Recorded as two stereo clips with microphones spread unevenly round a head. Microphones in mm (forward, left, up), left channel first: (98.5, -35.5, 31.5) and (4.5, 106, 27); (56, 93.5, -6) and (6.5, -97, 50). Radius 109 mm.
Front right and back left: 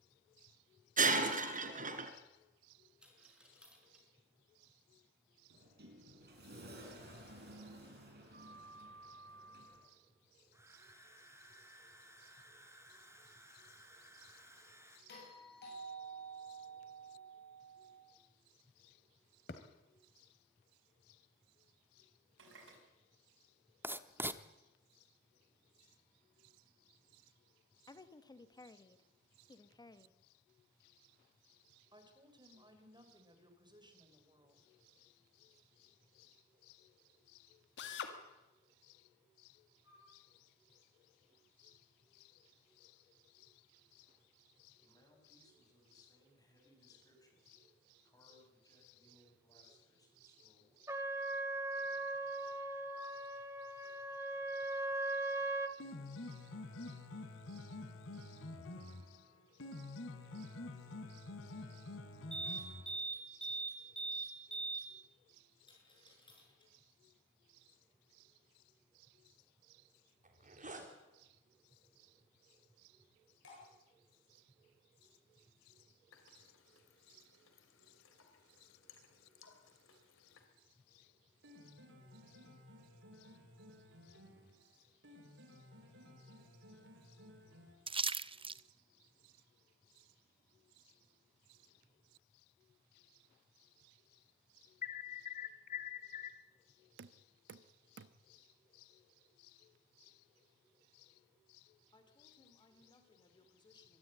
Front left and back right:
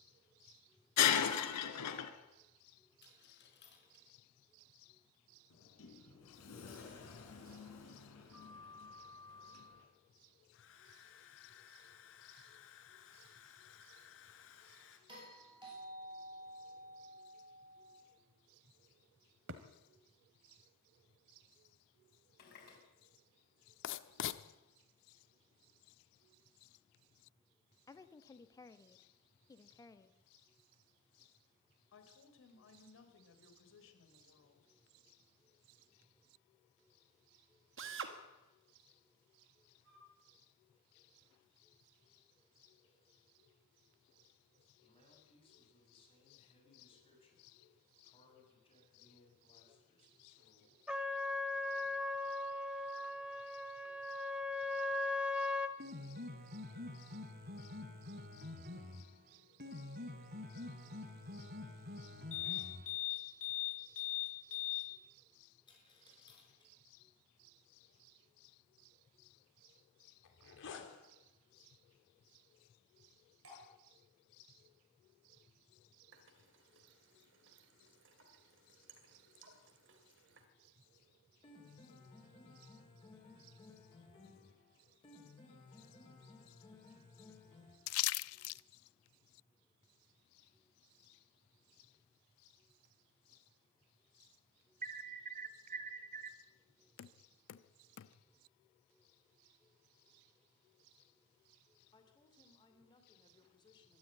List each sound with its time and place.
1.0 s breaking glass: 85° left, 2.0 m
3.0 s a dropped coin: 40° left, 5 m
5.5 s a sliding door: 100° left, 6 m
10.5 s a hair dryer: 50° left, 2.5 m
15.1 s a doorbell: 35° right, 9 m
19.5 s a thud: 105° right, 1.5 m
22.4 s a running tap: 125° left, 4.5 m
23.8 s writing: 45° left, 0.9 m
27.9 s a woman speaking: 10° left, 1.5 m
31.9 s a woman speaking: 60° left, 3.5 m
37.8 s a drill: 75° right, 1.9 m
39.8 s a flute: 75° right, 8.5 m
44.8 s a man speaking: 15° left, 7.5 m
50.9 s a trumpet: 165° right, 0.6 m
55.8 s a piano: 70° right, 2.0 m
62.3 s an alarm: 60° left, 5.5 m
65.7 s a dropped coin: 5° left, 7 m
70.2 s a zipper: 80° left, 3.5 m
73.4 s dripping: 85° right, 9 m
76.1 s a running tap: 75° right, 2.5 m
81.4 s a piano: 140° left, 3.5 m
87.9 s a splash: 60° left, 0.5 m
94.8 s an alarm: 50° right, 1.0 m
97.0 s knocking: 110° left, 0.7 m
101.9 s a woman speaking: 10° left, 3 m